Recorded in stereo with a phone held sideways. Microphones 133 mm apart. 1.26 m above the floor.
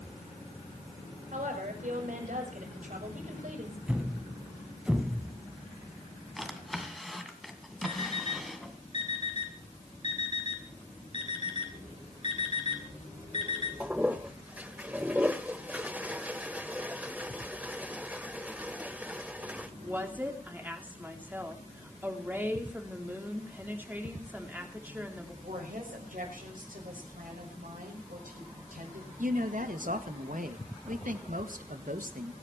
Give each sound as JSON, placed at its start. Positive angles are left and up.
{"t": 1.3, "sound": "a woman speaking", "side_deg": -70, "distance_m": 6.5}
{"t": 3.9, "sound": "a thud", "side_deg": -5, "distance_m": 1.8}
{"t": 6.4, "sound": "a drawer", "side_deg": 0, "distance_m": 2.5}
{"t": 7.8, "sound": "an alarm clock", "side_deg": 50, "distance_m": 4.5}
{"t": 13.8, "sound": "a toilet flushing", "side_deg": -10, "distance_m": 1.0}
{"t": 19.8, "sound": "a woman speaking", "side_deg": -15, "distance_m": 2.5}
{"t": 25.4, "sound": "a woman speaking", "side_deg": -85, "distance_m": 6.0}
{"t": 29.2, "sound": "a woman speaking", "side_deg": -75, "distance_m": 1.8}